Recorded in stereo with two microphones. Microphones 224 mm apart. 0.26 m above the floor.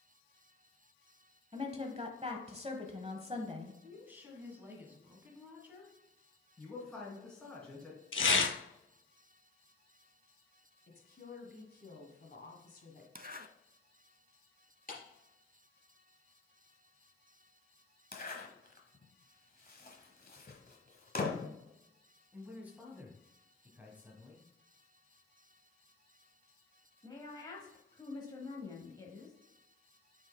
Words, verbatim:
I meant to have got back to Surbiton on Sunday. Are you sure his leg is broken, Roger? You will find the sergeant at... It's kill or be killed for the officer that... And where's Father? He cried suddenly. May I ask who Mister Mannion is?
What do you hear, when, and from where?
1.5 s a woman speaking: 25° right (ahead or behind), 1.1 m
3.8 s a woman speaking: 10° right (ahead or behind), 2 m
6.6 s a man speaking: 5° left (ahead or behind), 3 m
8.1 s tearing paper: 65° left (ahead or behind), 0.9 m
10.9 s a woman speaking: 45° left (ahead or behind), 1.8 m
13.2 s a zipper: 40° right (ahead or behind), 0.5 m
14.9 s a clap: 40° left (ahead or behind), 3.5 m
18.1 s a zipper: 45° left (ahead or behind), 1.3 m
22.3 s a man speaking: 5° right (ahead or behind), 1.6 m
27.0 s a woman speaking: 20° left (ahead or behind), 1.1 m